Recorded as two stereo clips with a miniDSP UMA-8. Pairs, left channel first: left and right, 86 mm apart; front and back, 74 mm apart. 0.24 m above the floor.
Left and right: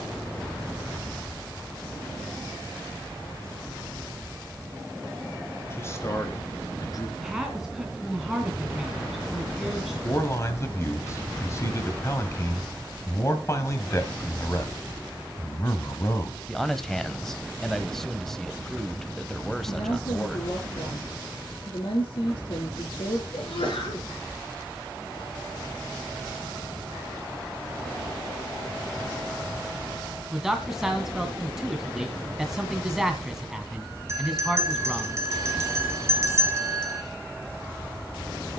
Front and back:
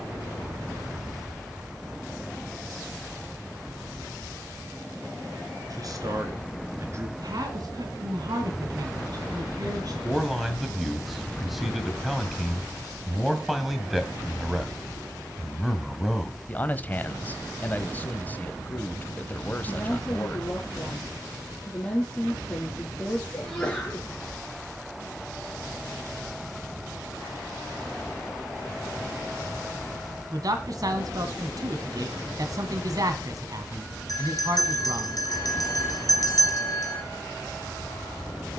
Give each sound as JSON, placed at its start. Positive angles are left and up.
{"t": 5.7, "sound": "a man speaking", "azimuth_deg": 150, "distance_m": 3.0}
{"t": 7.2, "sound": "a woman speaking", "azimuth_deg": -175, "distance_m": 3.0}
{"t": 10.0, "sound": "a man speaking", "azimuth_deg": 90, "distance_m": 1.8}
{"t": 16.5, "sound": "a man speaking", "azimuth_deg": 10, "distance_m": 1.0}
{"t": 19.7, "sound": "a woman speaking", "azimuth_deg": 85, "distance_m": 4.0}
{"t": 23.3, "sound": "a sneeze", "azimuth_deg": 75, "distance_m": 3.5}
{"t": 30.3, "sound": "a man speaking", "azimuth_deg": -175, "distance_m": 1.7}
{"t": 34.1, "sound": "a bell", "azimuth_deg": -35, "distance_m": 2.0}